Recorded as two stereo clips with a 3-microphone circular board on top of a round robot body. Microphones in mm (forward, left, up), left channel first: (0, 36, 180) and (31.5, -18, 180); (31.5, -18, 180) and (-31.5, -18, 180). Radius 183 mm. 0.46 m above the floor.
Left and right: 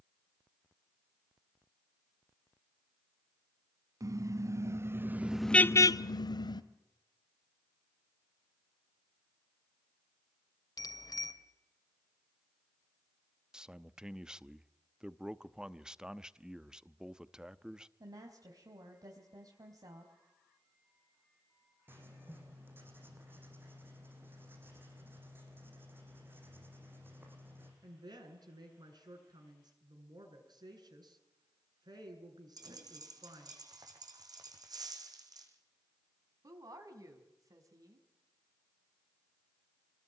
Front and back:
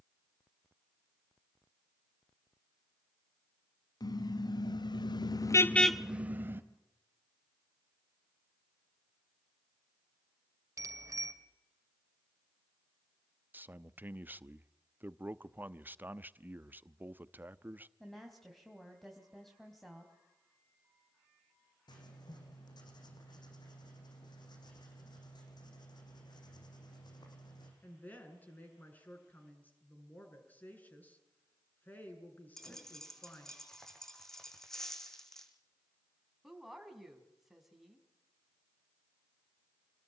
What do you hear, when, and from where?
4.0 s a car horn: 20° right, 2.5 m; by 6.6 s 120° left, 1.6 m
10.8 s a bicycle bell: 140° left, 2.5 m
13.5 s a man speaking: 135° right, 1.2 m
18.0 s a woman speaking: 90° right, 3.5 m
21.9 s writing: straight ahead, 7.5 m
27.8 s a woman speaking: 65° right, 8 m
32.6 s a dropped coin: 85° right, 4 m
36.4 s a woman speaking: 95° right, 5.5 m